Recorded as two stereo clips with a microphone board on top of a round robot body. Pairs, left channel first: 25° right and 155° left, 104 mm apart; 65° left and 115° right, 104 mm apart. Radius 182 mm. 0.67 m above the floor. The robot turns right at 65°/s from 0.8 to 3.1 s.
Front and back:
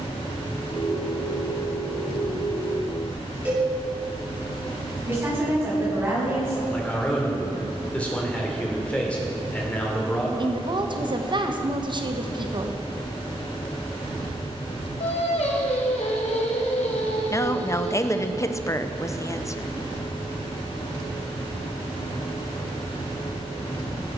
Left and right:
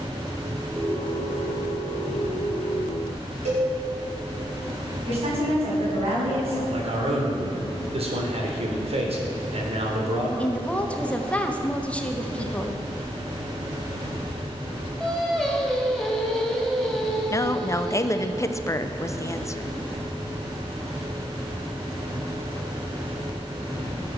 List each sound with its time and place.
3.5 s a cowbell: 130° right, 6.5 m
5.1 s a woman speaking: 135° right, 5 m
6.7 s a man speaking: 100° right, 3.5 m
10.4 s a woman speaking: 140° left, 1.5 m
15.0 s singing: 20° right, 1.9 m
17.3 s a woman speaking: 25° left, 1.0 m